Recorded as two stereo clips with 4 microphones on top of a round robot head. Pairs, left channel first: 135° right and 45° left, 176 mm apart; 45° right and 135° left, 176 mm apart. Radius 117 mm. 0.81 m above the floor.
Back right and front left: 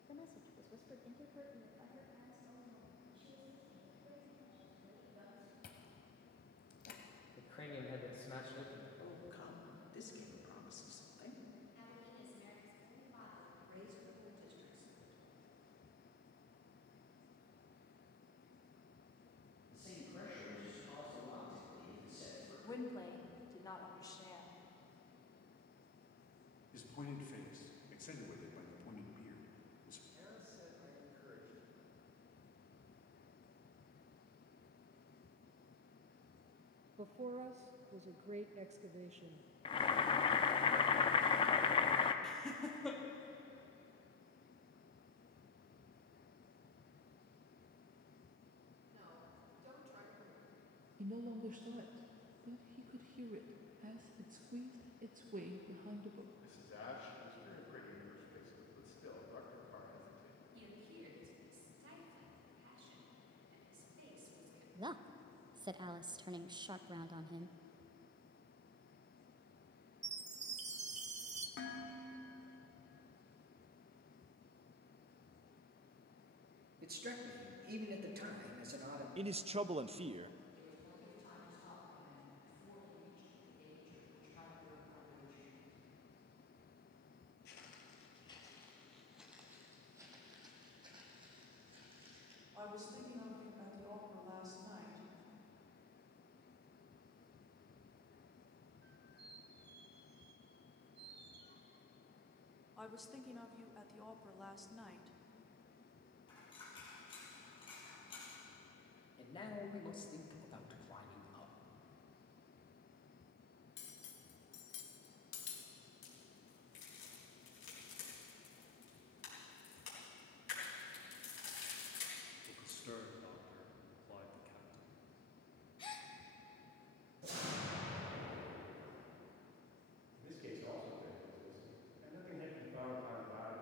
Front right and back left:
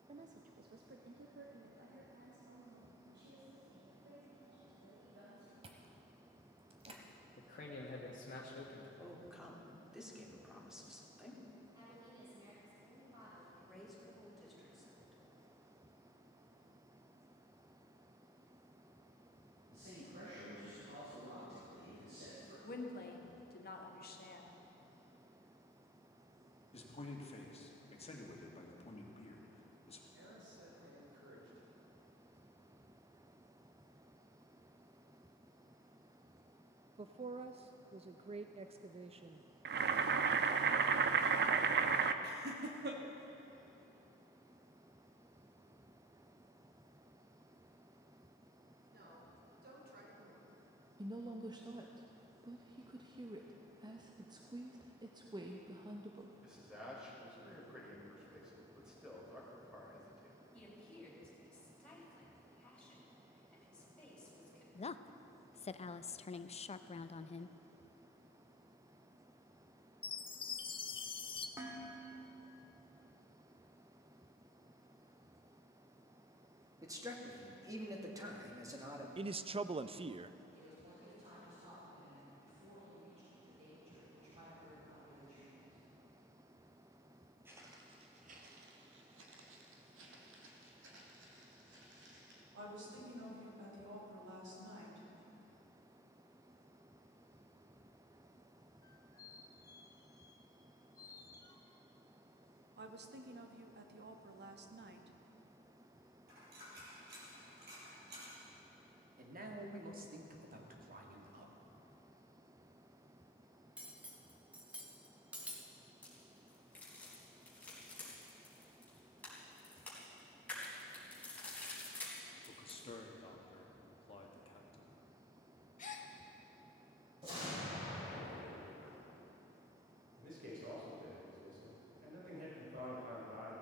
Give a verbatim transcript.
The message was whispered into her ear by her aunt Solomon. She The cranium had been smashed open. Oh, come. This gave a promise of something. Academy is America's only father, raised the whole district second. Saint Pressure was just also logically and said, Gwynplaine did not understand. His pointed face, accentuated by the pointed beard, was Eris said I encourage you. Before us was a great excavation. He no longer saw it, but he could hear it as it squeezed its way behind the book. Missus Ashe was very pretty in her face, but still, Doctor Carr hesitated. He appeared to be stifling passion, and his face was good. Look, said Alice, turning sharp round on him. It struck me, even at the time, as an odd... In his trouble and fear, I was thinking of you at the opera last night. I was thinking of you at the opera last night. And now we must think about climbing up. Look astern, Doctor, replied the captain. In this case also failed, and nothing had been found upon the body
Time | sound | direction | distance
0.1 | a woman speaking | straight behind | 0.7 m
5.6 | chewing | 170° right | 1.3 m
7.4 | a man speaking | 80° right | 1.5 m
9.0 | a woman speaking | 140° right | 2.5 m
11.8 | a woman speaking | 160° right | 5 m
13.6 | a woman speaking | 45° left | 4 m
19.7 | a man speaking | 155° left | 5 m
22.6 | a woman speaking | 65° right | 1.8 m
26.7 | a man speaking | 100° right | 2 m
30.1 | a man speaking | 120° left | 3.5 m
37.0 | a woman speaking | 85° left | 0.5 m
39.6 | boiling | 165° left | 0.6 m
42.2 | laughter | 140° left | 1.9 m
48.9 | a woman speaking | 100° left | 2.5 m
51.0 | a woman speaking | 70° left | 0.8 m
56.4 | a man speaking | 140° right | 4.5 m
60.5 | a woman speaking | 35° left | 4 m
64.8 | a woman speaking | 10° right | 0.6 m
70.0 | a chime | 10° left | 0.8 m
71.6 | dishes clattering | 155° right | 1.8 m
76.8 | a man speaking | 65° left | 1.9 m
79.2 | a man speaking | 90° left | 0.5 m
80.5 | a woman speaking | 170° right | 5.5 m
87.5 | footsteps | 150° right | 1.1 m
92.5 | a woman speaking | 115° left | 4.5 m
98.8 | a squeak | 25° left | 1.0 m
102.8 | a woman speaking | 135° left | 1.3 m
106.3 | a dropped coin | 165° left | 4.5 m
109.2 | a man speaking | 165° left | 2 m
113.8 | cutlery clinking | 145° right | 1.5 m
116.0 | a crack | 130° right | 4.5 m
122.5 | a man speaking | 105° right | 1.4 m
125.8 | a gasp | 80° right | 1.4 m
127.2 | an explosion | 75° left | 6 m
130.2 | a man speaking | 90° left | 4 m